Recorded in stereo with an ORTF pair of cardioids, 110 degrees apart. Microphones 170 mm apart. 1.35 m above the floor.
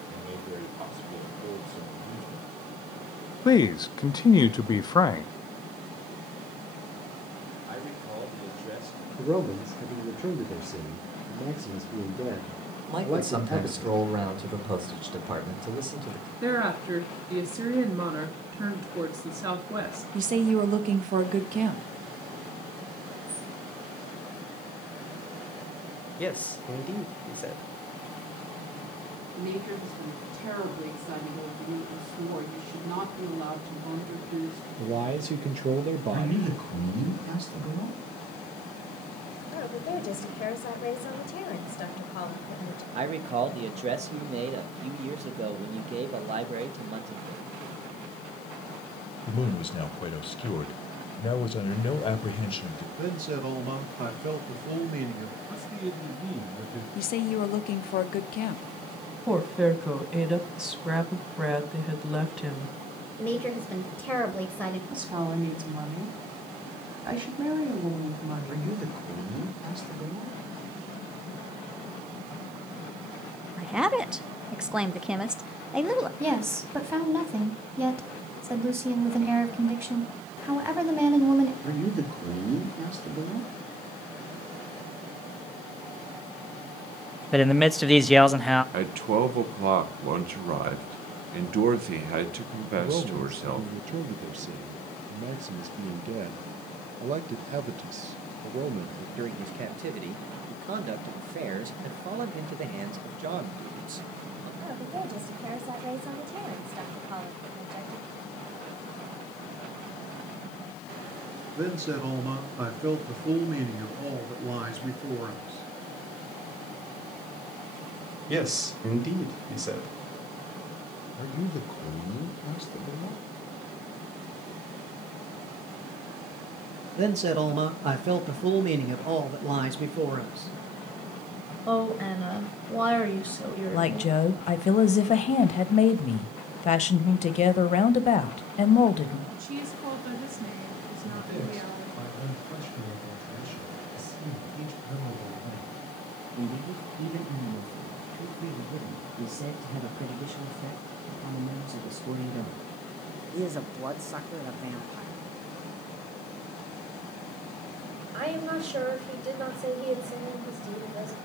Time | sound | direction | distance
0.1 | a man speaking | 40° right | 3 m
3.5 | a man speaking | 25° left | 0.5 m
7.7 | a man speaking | 35° right | 2 m
9.2 | a man speaking | 15° right | 1.2 m
12.9 | a man speaking | 30° right | 1.8 m
16.4 | a woman speaking | 25° right | 3 m
20.1 | a woman speaking | 50° right | 1.3 m
23.3 | a bird | 15° right | 1.6 m
26.2 | a man speaking | 10° left | 1.0 m
29.4 | a woman speaking | 60° right | 3 m
34.8 | a man speaking | 40° right | 0.8 m
36.1 | a man speaking | 70° right | 3.5 m
39.5 | a woman speaking | 60° left | 0.9 m
43.0 | a man speaking | 40° right | 1.1 m
49.3 | a man speaking | 35° left | 0.9 m
53.0 | a man speaking | 55° right | 1.3 m
55.5 | a man speaking | 15° right | 1.9 m
57.0 | a woman speaking | 60° left | 0.6 m
59.3 | a woman speaking | 5° right | 1.5 m
63.2 | a woman speaking | 15° right | 1.5 m
64.9 | a woman speaking | 30° right | 2.5 m
68.5 | a man speaking | 30° right | 2 m
73.6 | a woman speaking | 5° right | 0.7 m
76.2 | a woman speaking | 15° right | 1.8 m
81.6 | a man speaking | 55° right | 2.5 m
87.3 | a man speaking | straight ahead | 0.5 m
88.7 | a man speaking | 65° right | 1.1 m
92.8 | a man speaking | 45° right | 0.8 m
99.2 | a man speaking | 55° right | 1.0 m
104.6 | a woman speaking | 30° right | 2.5 m
111.5 | a man speaking | 20° right | 2.5 m
118.3 | a man speaking | 25° right | 1.9 m
121.2 | a man speaking | 35° left | 0.8 m
127.0 | a man speaking | 45° right | 1.0 m
131.7 | a woman speaking | 10° right | 1.5 m
133.7 | a woman speaking | 45° left | 0.9 m
139.3 | a woman speaking | 60° right | 1.7 m
141.0 | a man speaking | 70° right | 3.5 m
146.4 | a man speaking | 55° right | 1.3 m
153.3 | a man speaking | 15° right | 0.8 m
158.1 | a woman speaking | 40° right | 3 m